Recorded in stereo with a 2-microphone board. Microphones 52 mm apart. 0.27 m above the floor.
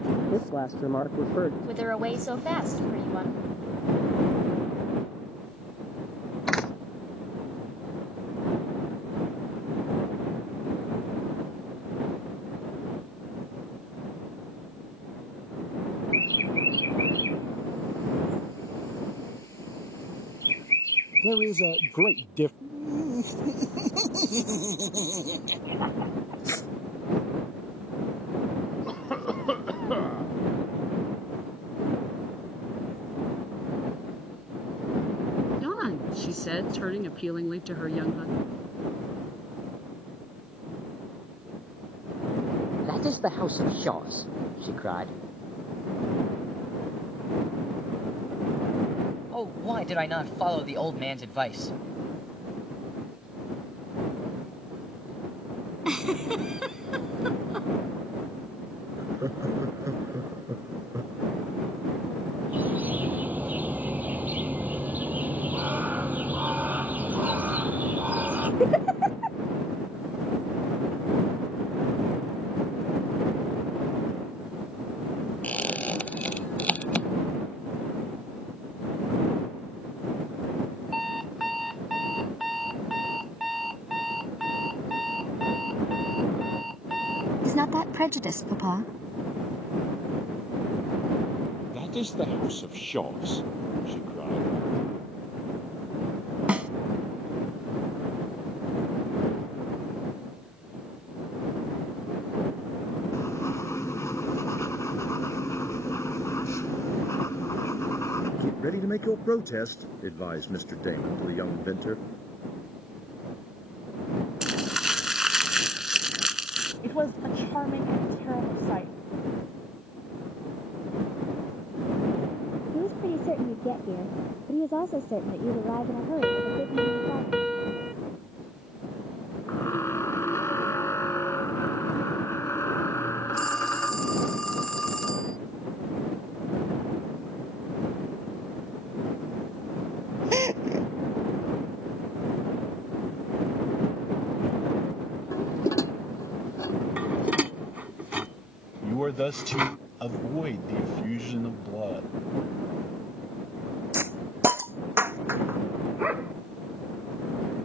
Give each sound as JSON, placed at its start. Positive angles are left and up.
{"t": 0.3, "sound": "a woman speaking", "side_deg": 85}
{"t": 1.7, "sound": "a woman speaking", "side_deg": -20}
{"t": 6.5, "sound": "a door slam", "side_deg": 5}
{"t": 16.1, "sound": "a bird", "side_deg": 85}
{"t": 21.2, "sound": "a man speaking", "side_deg": 45}
{"t": 22.6, "sound": "laughter", "side_deg": -75}
{"t": 26.5, "sound": "tearing paper", "side_deg": 80}
{"t": 28.9, "sound": "a cough", "side_deg": 20}
{"t": 35.6, "sound": "a woman speaking", "side_deg": 5}
{"t": 38.4, "sound": "ticking", "side_deg": 5}
{"t": 42.8, "sound": "a man speaking", "side_deg": -25}
{"t": 49.3, "sound": "a man speaking", "side_deg": 0}
{"t": 55.9, "sound": "a giggle", "side_deg": -10}
{"t": 59.0, "sound": "laughter", "side_deg": -70}
{"t": 62.5, "sound": "a bird", "side_deg": -35}
{"t": 68.6, "sound": "a giggle", "side_deg": 15}
{"t": 75.4, "sound": "a squeak", "side_deg": 30}
{"t": 80.9, "sound": "an alarm clock", "side_deg": 0}
{"t": 87.5, "sound": "a woman speaking", "side_deg": -55}
{"t": 91.7, "sound": "a man speaking", "side_deg": 5}
{"t": 96.5, "sound": "a snare drum", "side_deg": -25}
{"t": 103.1, "sound": "writing", "side_deg": 80}
{"t": 108.4, "sound": "a man speaking", "side_deg": 65}
{"t": 114.4, "sound": "crumpling", "side_deg": -10}
{"t": 116.8, "sound": "a woman speaking", "side_deg": 45}
{"t": 122.7, "sound": "a woman speaking", "side_deg": 45}
{"t": 126.2, "sound": "a piano", "side_deg": -10}
{"t": 129.5, "sound": "a squeak", "side_deg": 65}
{"t": 133.4, "sound": "a phone ringing", "side_deg": 10}
{"t": 140.3, "sound": "a drill", "side_deg": -65}
{"t": 145.3, "sound": "dishes clattering", "side_deg": 80}
{"t": 147.0, "sound": "dishes clattering", "side_deg": -30}
{"t": 148.8, "sound": "a man speaking", "side_deg": 5}
{"t": 153.9, "sound": "a hiss", "side_deg": -45}
{"t": 156.0, "sound": "a dog barking", "side_deg": -30}